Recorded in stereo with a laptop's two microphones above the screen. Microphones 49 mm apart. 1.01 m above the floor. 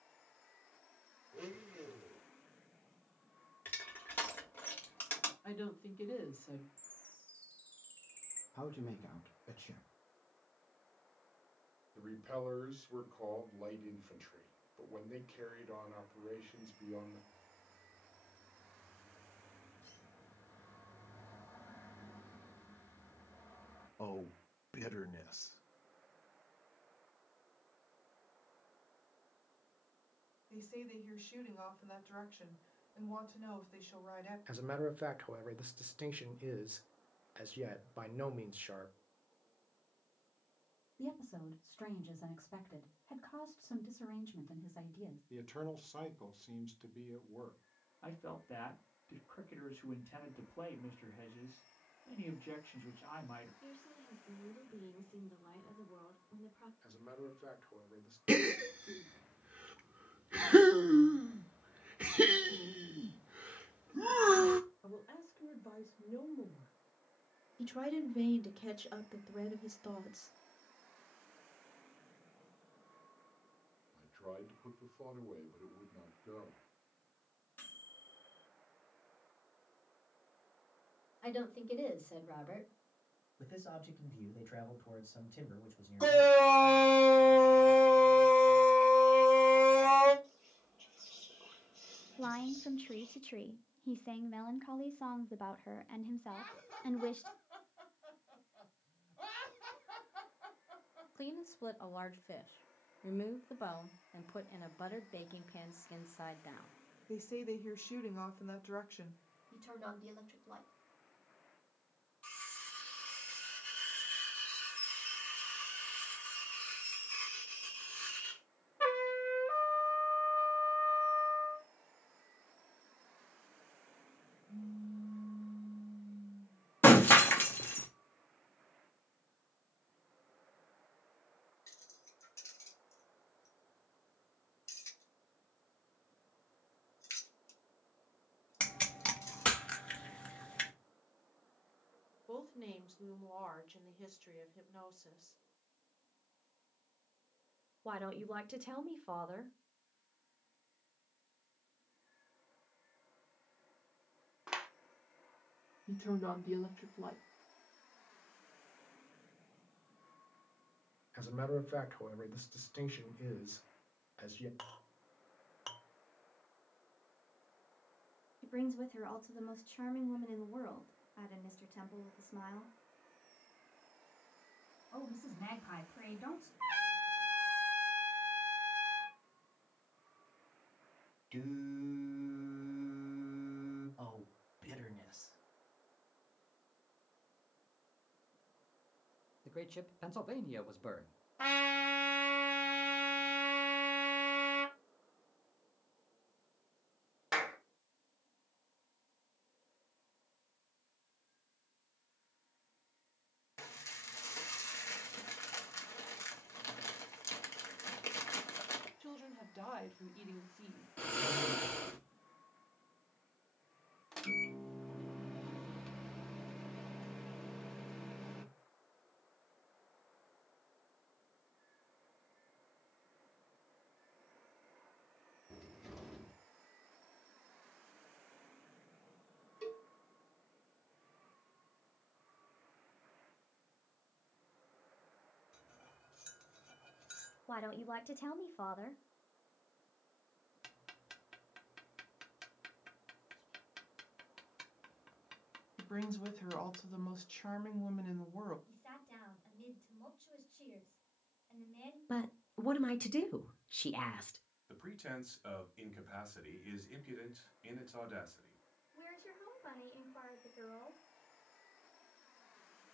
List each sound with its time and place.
1.3 s a blender: 25° right (ahead or behind), 1.2 m
3.6 s crushing: 45° left (ahead or behind), 1.6 m
5.4 s a woman speaking: 40° left (ahead or behind), 1.7 m
6.8 s a chime: 30° left (ahead or behind), 2 m
8.5 s a man speaking: 65° left (ahead or behind), 0.7 m
11.9 s a man speaking: 5° right (ahead or behind), 1.3 m
17.3 s a bird: 50° left (ahead or behind), 1.4 m
24.0 s a man speaking: 65° left (ahead or behind), 0.5 m
30.5 s a woman speaking: 30° left (ahead or behind), 2.5 m
34.5 s a man speaking: 30° right (ahead or behind), 0.6 m
41.0 s a woman speaking: 65° left (ahead or behind), 1.5 m
45.3 s a man speaking: centre (ahead or behind), 0.8 m
48.0 s a man speaking: 55° left (ahead or behind), 1.5 m
53.6 s a woman speaking: 25° left (ahead or behind), 3 m
56.8 s a man speaking: 15° left (ahead or behind), 1.2 m
58.3 s a gasp: 30° right (ahead or behind), 0.7 m
64.8 s a woman speaking: 65° left (ahead or behind), 1.6 m
67.6 s a woman speaking: 10° right (ahead or behind), 1.4 m
73.9 s a man speaking: 5° right (ahead or behind), 1.5 m
77.6 s a microwave: 45° left (ahead or behind), 1.4 m
81.2 s a woman speaking: 25° left (ahead or behind), 2.5 m
83.4 s a man speaking: 55° left (ahead or behind), 2 m
86.0 s a shout: 30° left (ahead or behind), 2.5 m
90.2 s whispering: 5° left (ahead or behind), 0.7 m
92.2 s a woman speaking: 25° left (ahead or behind), 0.6 m
96.3 s laughter: 25° left (ahead or behind), 3 m
101.2 s a woman speaking: 65° left (ahead or behind), 0.5 m
107.1 s a woman speaking: 60° left (ahead or behind), 0.8 m
109.5 s a woman speaking: 10° right (ahead or behind), 1.9 m
112.2 s cutlery clinking: 30° left (ahead or behind), 1.3 m
118.8 s a trumpet: 45° left (ahead or behind), 1.1 m
124.5 s a pop: 20° right (ahead or behind), 1.8 m
126.8 s breaking glass: 50° left (ahead or behind), 0.7 m
131.7 s keys jangling: 85° left, 1.1 m
138.6 s a pop: 25° left (ahead or behind), 0.7 m
142.3 s a woman speaking: 5° right (ahead or behind), 0.9 m
147.8 s a woman speaking: 25° right (ahead or behind), 0.9 m
154.5 s a clap: 15° right (ahead or behind), 0.8 m
155.9 s a woman speaking: 55° left (ahead or behind), 1.1 m
161.1 s a man speaking: 40° left (ahead or behind), 1.8 m
164.6 s a clink: centre (ahead or behind), 0.9 m
168.4 s a woman speaking: 40° left (ahead or behind), 1.5 m
174.9 s a woman speaking: 50° left (ahead or behind), 1.8 m
176.6 s a trumpet: 50° right (ahead or behind), 0.6 m
181.3 s singing: 15° right (ahead or behind), 2.5 m
184.0 s a man speaking: 10° right (ahead or behind), 2.5 m
189.4 s a man speaking: 10° left (ahead or behind), 0.7 m
191.4 s a trumpet: 30° left (ahead or behind), 1.9 m
197.3 s a clap: 10° right (ahead or behind), 2.0 m
203.6 s dishes clattering: 85° left, 0.7 m
209.0 s a woman speaking: 5° left (ahead or behind), 1.7 m
211.0 s snoring: 35° left (ahead or behind), 1.1 m
214.1 s a microwave: 10° left (ahead or behind), 0.6 m
225.5 s a cupboard door: 5° right (ahead or behind), 0.8 m
229.6 s a cowbell: 15° left (ahead or behind), 2.5 m
235.5 s cutlery clinking: 15° right (ahead or behind), 1.1 m
237.5 s a woman speaking: 50° left (ahead or behind), 0.6 m
240.6 s ticking: 5° right (ahead or behind), 0.5 m
245.8 s a woman speaking: 20° left (ahead or behind), 1.1 m
248.7 s a woman speaking: 20° left (ahead or behind), 3 m
252.1 s a woman speaking: 30° left (ahead or behind), 0.5 m
254.7 s a man speaking: 15° right (ahead or behind), 1.2 m
258.9 s a woman speaking: 65° left (ahead or behind), 1.6 m